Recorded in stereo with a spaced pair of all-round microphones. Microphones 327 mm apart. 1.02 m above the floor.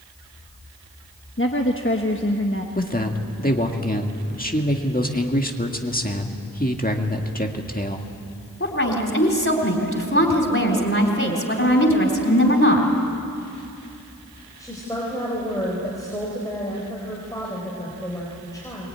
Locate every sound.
1.4 s a woman speaking: 40° left (ahead or behind), 1.3 m
2.8 s a man speaking: 25° left (ahead or behind), 1.9 m
8.6 s a woman speaking: 40° left (ahead or behind), 3.5 m
14.6 s a woman speaking: 10° left (ahead or behind), 4.5 m